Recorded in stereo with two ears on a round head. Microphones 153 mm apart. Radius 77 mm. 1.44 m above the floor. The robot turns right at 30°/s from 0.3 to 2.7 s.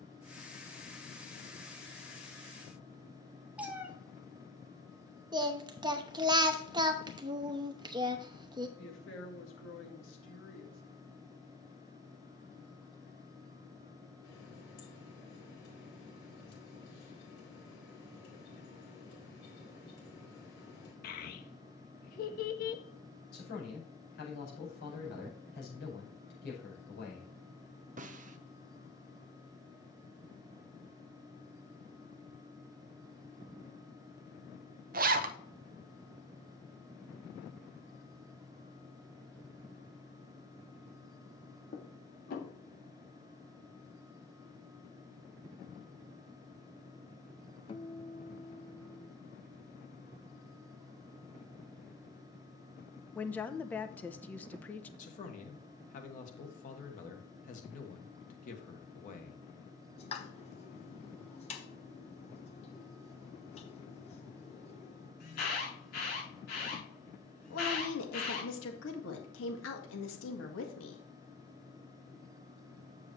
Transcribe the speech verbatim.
Santa Claus Capuncha. The affair was growing mysterious. Sophronia, having lost both father and mother, has no one to give her away. When John the Baptist used to preach, Sophronia, having lost both father and mother, has no one to give her away. What I mean is that Mister Goodwood came out in the steamer with me.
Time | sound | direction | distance
3.6 | a cat meowing | 10° right (ahead or behind) | 0.8 m
5.3 | singing | 25° right (ahead or behind) | 0.8 m
8.8 | a woman speaking | 80° left | 1.9 m
14.2 | a running tap | 70° left (ahead or behind) | 4 m
21.0 | a child speaking | 55° left (ahead or behind) | 1.3 m
23.3 | a man speaking | 60° left (ahead or behind) | 5 m
28.0 | a snare drum | 45° right (ahead or behind) | 0.6 m
34.9 | a zipper | 50° right (ahead or behind) | 0.7 m
41.7 | dishes clattering | 50° left (ahead or behind) | 1.6 m
47.7 | a guitar | 25° left (ahead or behind) | 0.7 m
53.1 | a woman speaking | 10° left (ahead or behind) | 0.7 m
55.0 | a man speaking | 45° left (ahead or behind) | 1.5 m
60.0 | a pop | 35° left (ahead or behind) | 1.2 m
65.2 | an alarm | 55° left (ahead or behind) | 3.5 m
67.5 | a woman speaking | 80° left | 1.7 m